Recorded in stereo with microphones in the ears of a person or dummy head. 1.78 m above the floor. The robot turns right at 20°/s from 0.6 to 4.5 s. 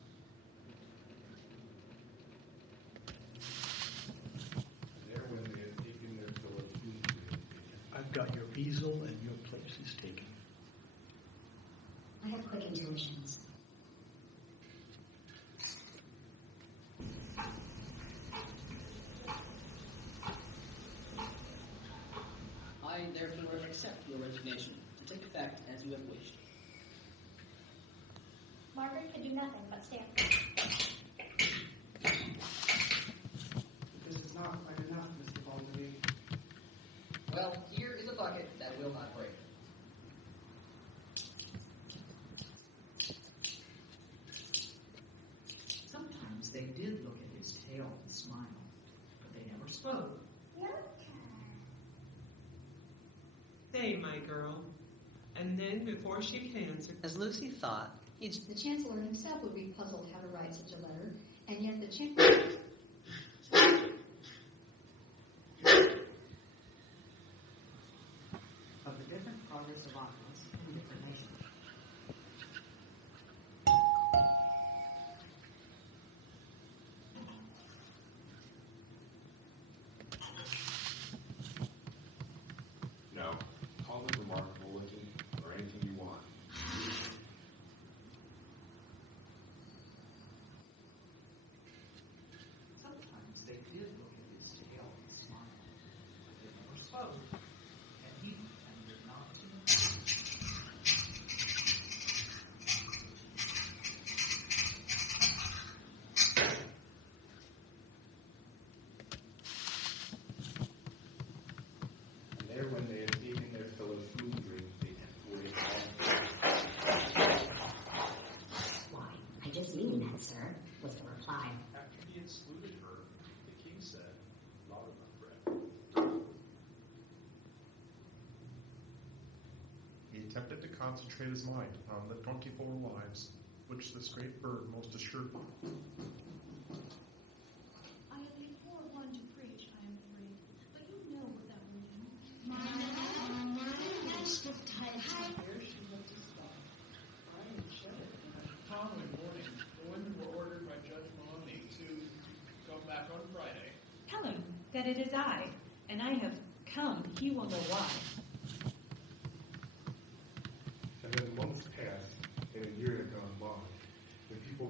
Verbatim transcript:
There, when they had taken their fill of food, I've got your easel and your place is taken. I have quick intuitions. I therefore accept your resignation to take effect as you have wished. Margaret can do nothing but stand. This is not quite enough, Mister Balderby. Well, here is a bucket that will not break. Sometimes they did look at his tail and smile, but they never spoke. Hey, my girl. And then, before she could answer, as Lucy thought, he'd... The Chancellor himself would be puzzled how to write such a letter, and yet the Chancellor... of the different progress of opulence in different nations. No. Call it remarkable looking, or anything you want. Sometimes they did look at his tail and smile, but they never spoke, and he pretended not to know. And there, when they had taken their fill of food and drink, they took away all. Why, I just mean that, sir, was the reply. After he had saluted her, the king said, "Lot of my bread." He attempted to concentrate his mind upon the twenty-four lives, which this great bird most assuredly. I have been poor one to preach, I am afraid, but you know what that will mean. That's the time. Here she looked at Scott. I am sure. And the following morning, the women were ordered by Judge Maloney to go back on Friday. Tell him that it is I, and I have come. He will know why. And then months passed, and a year had gone by. The people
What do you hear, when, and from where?
4.9 s a man speaking: 10° left (ahead or behind), 3 m
7.9 s a man speaking: 50° left (ahead or behind), 0.5 m
12.2 s a woman speaking: 35° left (ahead or behind), 2.5 m
15.3 s chewing: 15° left (ahead or behind), 1.5 m
17.0 s ticking: 5° right (ahead or behind), 1.1 m
22.8 s a man speaking: 35° left (ahead or behind), 1.3 m
28.7 s a woman speaking: 45° right (ahead or behind), 0.9 m
30.1 s a pop: 5° left (ahead or behind), 2.5 m
33.9 s a woman speaking: 30° left (ahead or behind), 1.4 m
37.3 s a man speaking: 30° left (ahead or behind), 3 m
41.2 s scissors: 15° left (ahead or behind), 1.0 m
45.9 s a woman speaking: 10° left (ahead or behind), 3 m
50.5 s a child speaking: 15° right (ahead or behind), 1.0 m
53.7 s a woman speaking: 75° left (ahead or behind), 1.1 m
57.0 s a man speaking: 5° right (ahead or behind), 0.5 m
58.5 s a woman speaking: 25° left (ahead or behind), 2.5 m
62.2 s a dog barking: 25° left (ahead or behind), 2 m
68.8 s a man speaking: 15° left (ahead or behind), 1.0 m
73.7 s a doorbell: 65° right (ahead or behind), 0.7 m
77.2 s a toilet flushing: 45° left (ahead or behind), 1.6 m
80.5 s a finger snap: 25° right (ahead or behind), 0.6 m
83.1 s a man speaking: 30° left (ahead or behind), 1.6 m
86.5 s a zipper: 10° left (ahead or behind), 1.5 m
92.8 s a woman speaking: 10° left (ahead or behind), 2 m
99.7 s writing: 40° left (ahead or behind), 0.7 m
106.4 s a gunshot: 50° right (ahead or behind), 0.5 m
112.4 s a man speaking: 35° left (ahead or behind), 1.3 m
114.8 s footsteps: 20° left (ahead or behind), 1.8 m; by 118.8 s 5° left (ahead or behind), 3 m
118.9 s a woman speaking: centre (ahead or behind), 0.8 m
121.7 s a man speaking: 30° left (ahead or behind), 1.6 m
125.5 s dishes clattering: centre (ahead or behind), 1.0 m
130.1 s a man speaking: 55° right (ahead or behind), 0.6 m
135.3 s knocking: 30° left (ahead or behind), 2.5 m
138.1 s a woman speaking: 60° left (ahead or behind), 1.5 m
142.2 s a cupboard door: 55° left (ahead or behind), 1.0 m
145.4 s a woman speaking: 45° left (ahead or behind), 1.1 m
148.6 s a woman speaking: 5° left (ahead or behind), 2.5 m
154.1 s a woman speaking: 45° left (ahead or behind), 1.1 m
161.0 s a man speaking: 10° left (ahead or behind), 1.0 m